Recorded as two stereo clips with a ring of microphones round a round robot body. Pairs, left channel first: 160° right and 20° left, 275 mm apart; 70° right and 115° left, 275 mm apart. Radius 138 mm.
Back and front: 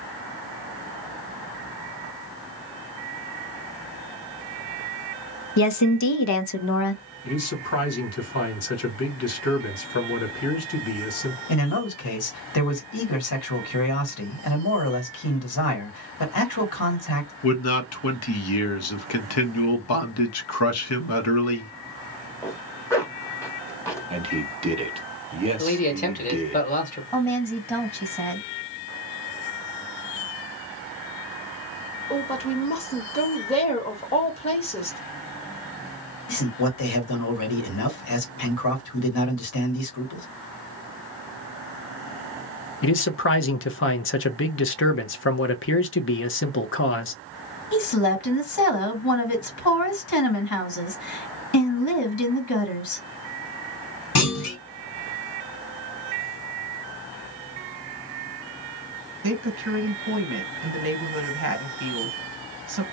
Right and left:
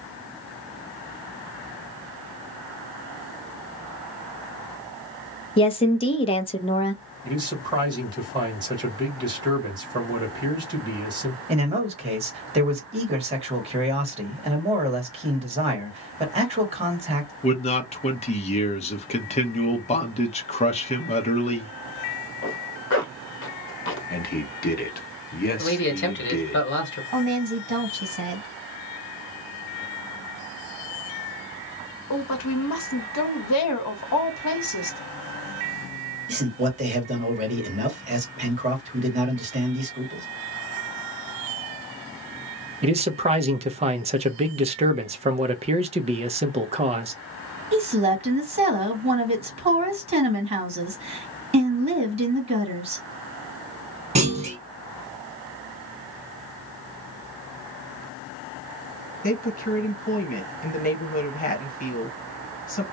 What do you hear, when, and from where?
5.6 s a woman speaking: 135° right, 0.6 m
7.2 s a man speaking: 175° right, 1.4 m
11.5 s a man speaking: straight behind, 1.3 m
17.4 s a man speaking: 135° right, 0.7 m
22.4 s a zipper: 80° right, 1.0 m
24.1 s a man speaking: 35° right, 0.7 m
25.6 s a man speaking: 105° right, 1.3 m
27.1 s a woman speaking: 115° left, 1.2 m
32.1 s a woman speaking: 90° right, 1.0 m
36.3 s a man speaking: straight behind, 1.3 m
42.8 s a man speaking: 175° left, 0.5 m
47.7 s a woman speaking: straight behind, 1.5 m
54.1 s a clunk: straight behind, 1.4 m
59.2 s a woman speaking: 15° right, 1.1 m